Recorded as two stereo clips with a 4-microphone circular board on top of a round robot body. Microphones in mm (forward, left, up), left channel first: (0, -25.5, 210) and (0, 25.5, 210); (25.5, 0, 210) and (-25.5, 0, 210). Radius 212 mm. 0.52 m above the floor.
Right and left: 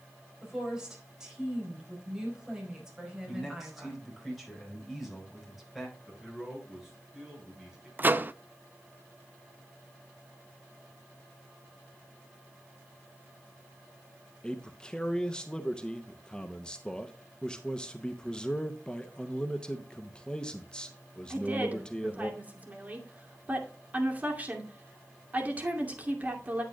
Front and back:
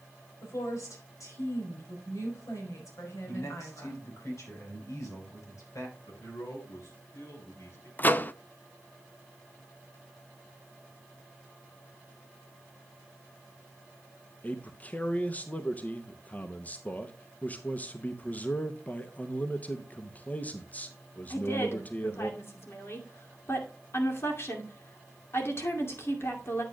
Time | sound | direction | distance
0.4 | a woman speaking | 10° left | 4.5 m
3.3 | a man speaking | straight ahead | 4.5 m
6.1 | a man speaking | 10° left | 6.5 m
8.0 | a microwave | 45° left | 0.7 m
14.4 | a man speaking | 30° right | 1.1 m
21.3 | a woman speaking | 30° left | 2.5 m